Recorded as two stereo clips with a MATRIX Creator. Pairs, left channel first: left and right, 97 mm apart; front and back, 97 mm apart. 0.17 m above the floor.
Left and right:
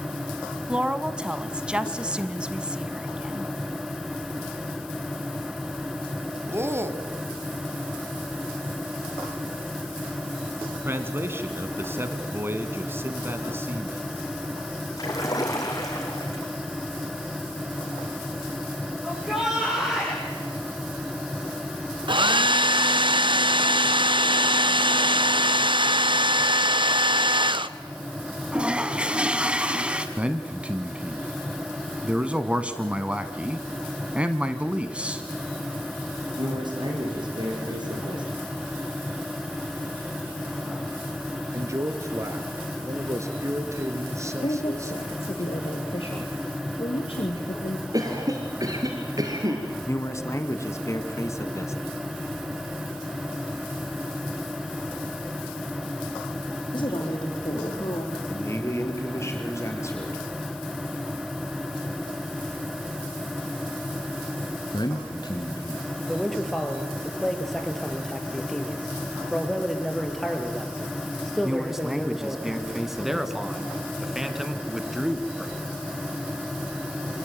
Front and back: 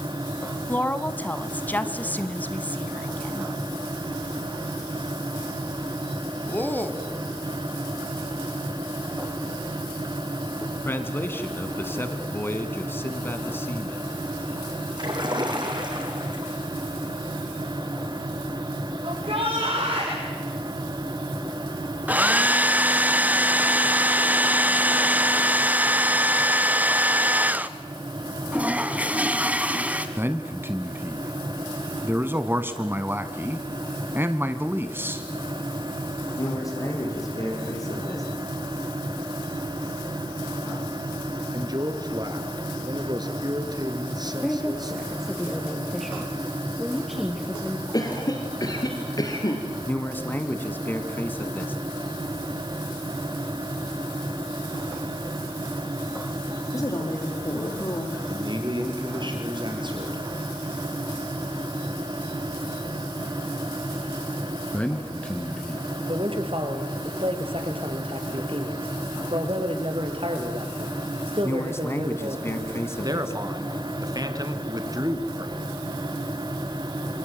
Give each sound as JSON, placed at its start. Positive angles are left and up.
{"t": 0.7, "sound": "a woman speaking", "azimuth_deg": -30, "distance_m": 1.1}
{"t": 6.5, "sound": "a man speaking", "azimuth_deg": -50, "distance_m": 1.3}
{"t": 10.8, "sound": "a man speaking", "azimuth_deg": -45, "distance_m": 1.3}
{"t": 15.0, "sound": "a splash", "azimuth_deg": 140, "distance_m": 4.5}
{"t": 19.0, "sound": "a shout", "azimuth_deg": -175, "distance_m": 5.0}
{"t": 22.1, "sound": "a hair dryer", "azimuth_deg": -110, "distance_m": 0.6}
{"t": 28.5, "sound": "a toilet flushing", "azimuth_deg": -145, "distance_m": 1.2}
{"t": 30.2, "sound": "a man speaking", "azimuth_deg": -150, "distance_m": 1.1}
{"t": 36.4, "sound": "a man speaking", "azimuth_deg": -55, "distance_m": 8.0}
{"t": 41.5, "sound": "a man speaking", "azimuth_deg": -145, "distance_m": 2.0}
{"t": 44.4, "sound": "a woman speaking", "azimuth_deg": 85, "distance_m": 3.5}
{"t": 47.9, "sound": "a cough", "azimuth_deg": -45, "distance_m": 3.0}
{"t": 49.9, "sound": "a man speaking", "azimuth_deg": 55, "distance_m": 1.7}
{"t": 56.7, "sound": "a woman speaking", "azimuth_deg": 50, "distance_m": 6.5}
{"t": 58.3, "sound": "a man speaking", "azimuth_deg": 150, "distance_m": 4.5}
{"t": 64.7, "sound": "a man speaking", "azimuth_deg": 75, "distance_m": 1.9}
{"t": 66.1, "sound": "a man speaking", "azimuth_deg": 180, "distance_m": 3.0}
{"t": 71.4, "sound": "a man speaking", "azimuth_deg": -10, "distance_m": 1.5}
{"t": 73.0, "sound": "a man speaking", "azimuth_deg": -175, "distance_m": 1.5}